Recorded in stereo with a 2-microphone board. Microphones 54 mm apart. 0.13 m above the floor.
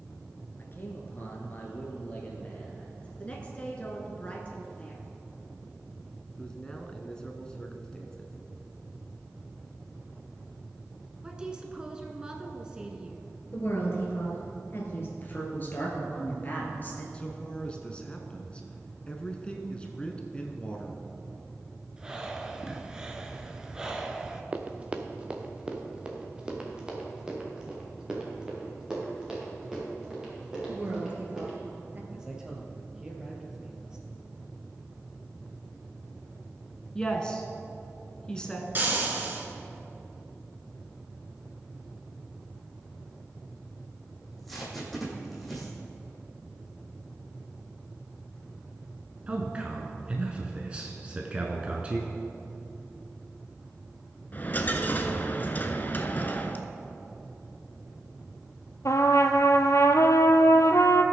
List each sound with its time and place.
0.6 s a man speaking: 45° left (ahead or behind), 1.5 m; by 3.1 s 20° left (ahead or behind), 3 m
3.2 s a woman speaking: 25° left (ahead or behind), 1.3 m
6.4 s a man speaking: 15° left (ahead or behind), 1.0 m
11.2 s a woman speaking: 15° right (ahead or behind), 1.2 m
13.5 s a woman speaking: 50° left (ahead or behind), 2.5 m
15.2 s a woman speaking: 35° left (ahead or behind), 1.8 m
17.1 s a man speaking: 20° left (ahead or behind), 1.1 m
22.0 s breathing: 15° right (ahead or behind), 0.8 m
24.5 s running footsteps: 25° right (ahead or behind), 0.8 m; by 31.6 s 15° right (ahead or behind), 5.5 m
30.7 s a woman speaking: 35° right (ahead or behind), 1.9 m
32.1 s a man speaking: 15° right (ahead or behind), 2.5 m
37.0 s a woman speaking: 15° left (ahead or behind), 1.0 m
38.8 s frying: 35° right (ahead or behind), 1.6 m
44.2 s tape being pulled: centre (ahead or behind), 2.5 m
49.3 s a man speaking: 20° right (ahead or behind), 1.1 m
54.3 s a dropped coin: 35° left (ahead or behind), 0.7 m
58.9 s a trumpet: 70° left (ahead or behind), 0.6 m